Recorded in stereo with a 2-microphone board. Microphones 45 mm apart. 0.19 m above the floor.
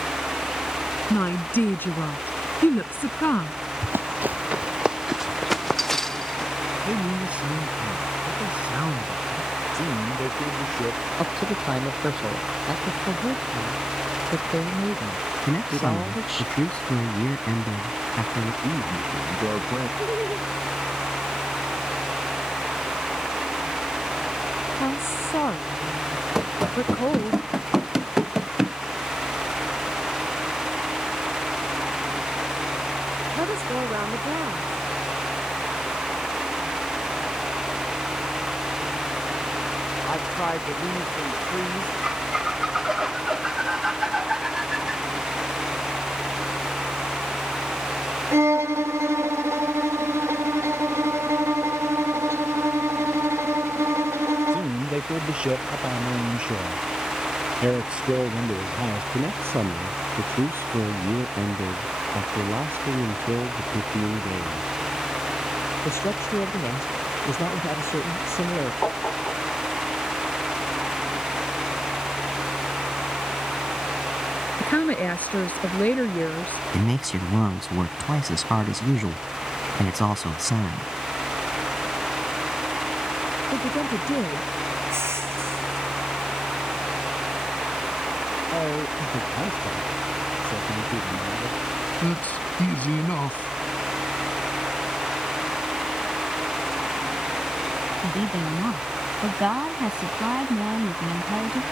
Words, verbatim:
My dear Giraffe, you look superb. Up to the time of Bristle, that was the whole time that they made them. The next summer, the true school year ended after an evening to our play. I'm sorry. We're cold. Let us go around the grounds. I've tried the leaves from the trees. Soon they pulled the ship up on their own shore. Eric strolled into his house. The next summer, the true school year ended after lasting until the fifteen days. The structure of the nest is not without a certain similarity. Comet asters of later years. It makes your lungs work twice as hard as usual, and it's also a sign. They began to dig. Oh, that's easy enough. Indeed they are not. But God has supplied man with an intelligent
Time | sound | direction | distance
1.1 | a woman speaking | 50° left (ahead or behind) | ?
3.8 | running footsteps | 60° right (ahead or behind) | ?
6.8 | a man speaking | 30° right (ahead or behind) | ?
9.7 | a man speaking | 10° left (ahead or behind) | ?
11.2 | a man speaking | 15° right (ahead or behind) | ?
12.9 | a woman speaking | 5° right (ahead or behind) | ?
15.5 | a man speaking | 30° left (ahead or behind) | ?
18.6 | a man speaking | 25° right (ahead or behind) | ?
20.0 | laughter | 35° right (ahead or behind) | ?
24.8 | a woman speaking | 65° left (ahead or behind) | ?
26.4 | running footsteps | 10° right (ahead or behind) | ?
33.4 | a woman speaking | 80° right | ?
40.1 | a woman speaking | 30° left (ahead or behind) | ?
42.0 | a squeak | 10° right (ahead or behind) | ?
48.3 | a violin | 80° right | ?
54.5 | a man speaking | 25° right (ahead or behind) | ?
59.1 | a man speaking | 60° right (ahead or behind) | ?
65.8 | a man speaking | 75° left (ahead or behind) | ?
68.8 | tapping | 20° left (ahead or behind) | ?
74.6 | a woman speaking | 35° left (ahead or behind) | ?
76.7 | a man speaking | centre (ahead or behind) | ?
83.5 | a woman speaking | 65° left (ahead or behind) | ?
84.9 | crushing | 65° right (ahead or behind) | ?
88.5 | a man speaking | 30° left (ahead or behind) | ?
92.0 | a man speaking | 35° left (ahead or behind) | ?
98.0 | a woman speaking | 25° right (ahead or behind) | ?